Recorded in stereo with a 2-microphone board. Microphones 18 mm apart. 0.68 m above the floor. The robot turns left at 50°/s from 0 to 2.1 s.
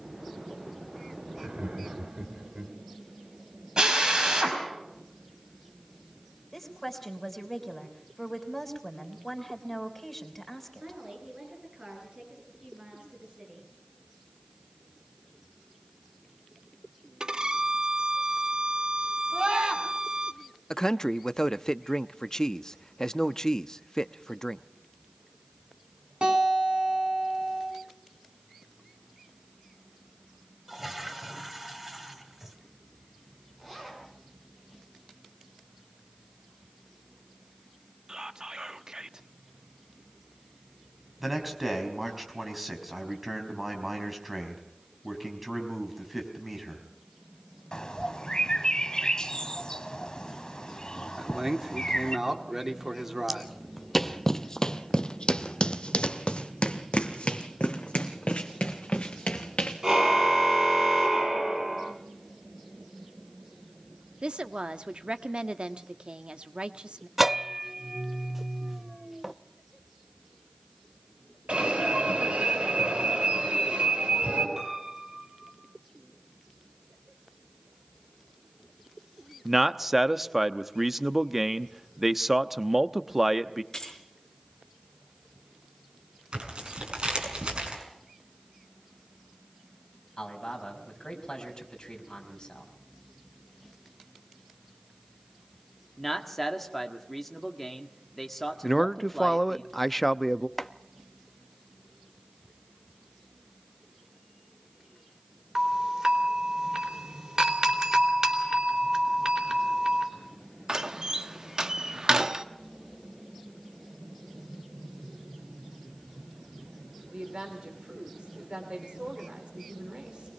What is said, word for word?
This question was irregular, for with most women, one had no occasion to ask it. Finally, he entered the car to take a few miles to the city. A country without a fit drink for cheese has no cheese fit for drink. The next day, March twenty-sixth, I returned to my miner's trade, working to remove the fifth meter. At length, he came out, ready for his ride. This it was which recommended them to the king as righteous men. Not satisfied with reasonable gain, they sought to multiply it. Be- Ali Baba, with great pleasure, took the treat upon himself. Not satisfied with reasonable gain, they sought to. In order to follow it, I shall be able. The advantage of fruits is that they disorganize the human race.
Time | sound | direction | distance
1.4 | laughter | 70° right (ahead or behind) | 3 m
3.8 | a drill | 45° right (ahead or behind) | 5 m
6.5 | a woman speaking | 10° left (ahead or behind) | 3.5 m
10.8 | a woman speaking | 45° right (ahead or behind) | 10 m
17.2 | a violin | 45° right (ahead or behind) | 0.6 m
19.3 | a scream | 50° right (ahead or behind) | 6.5 m
20.7 | a man speaking | 40° left (ahead or behind) | 0.6 m
26.2 | a guitar | 60° right (ahead or behind) | 7.5 m
30.7 | a toilet flushing | 15° right (ahead or behind) | 2.5 m
33.6 | a zipper | 5° right (ahead or behind) | 7 m
38.1 | whispering | 30° right (ahead or behind) | 0.9 m
41.2 | a man speaking | 5° right (ahead or behind) | 4.5 m
47.7 | a bird | 40° left (ahead or behind) | 1.3 m
51.2 | a man speaking | 20° right (ahead or behind) | 2 m
53.3 | footsteps | 10° right (ahead or behind) | 1.0 m
59.8 | a car horn | 25° right (ahead or behind) | 8.5 m
64.2 | a woman speaking | 55° right (ahead or behind) | 1.0 m
67.2 | a bell | 10° right (ahead or behind) | 0.6 m
71.5 | an alarm | 75° right (ahead or behind) | 5.5 m
74.6 | a piano | 25° right (ahead or behind) | 4.5 m
79.5 | a man speaking | 5° right (ahead or behind) | 0.8 m
83.7 | keys jangling | 30° left (ahead or behind) | 6 m
86.3 | tearing paper | 65° right (ahead or behind) | 6 m
90.2 | a man speaking | 35° left (ahead or behind) | 5 m
96.0 | a man speaking | 15° left (ahead or behind) | 1.7 m
98.6 | a man speaking | 15° left (ahead or behind) | 0.5 m
100.6 | chopping | 20° left (ahead or behind) | 0.6 m
105.5 | a doorbell | 35° right (ahead or behind) | 3 m
110.7 | a door slam | 30° right (ahead or behind) | 0.9 m
117.1 | a woman speaking | 60° right (ahead or behind) | 3 m